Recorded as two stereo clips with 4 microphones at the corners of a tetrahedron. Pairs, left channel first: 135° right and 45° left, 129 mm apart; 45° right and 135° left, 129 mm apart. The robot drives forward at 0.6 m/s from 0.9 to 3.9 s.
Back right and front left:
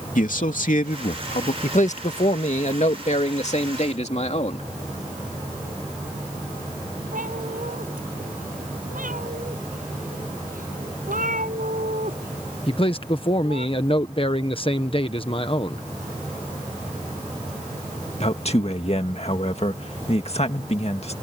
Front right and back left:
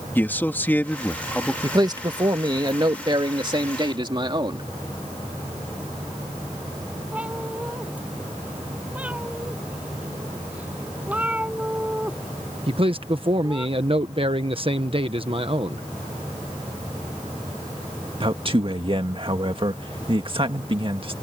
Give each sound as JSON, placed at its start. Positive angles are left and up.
{"t": 0.1, "sound": "a man speaking", "azimuth_deg": -120}
{"t": 1.6, "sound": "a man speaking", "azimuth_deg": -165}
{"t": 7.1, "sound": "a cat meowing", "azimuth_deg": 55}
{"t": 12.7, "sound": "a man speaking", "azimuth_deg": 180}
{"t": 18.2, "sound": "a man speaking", "azimuth_deg": -175}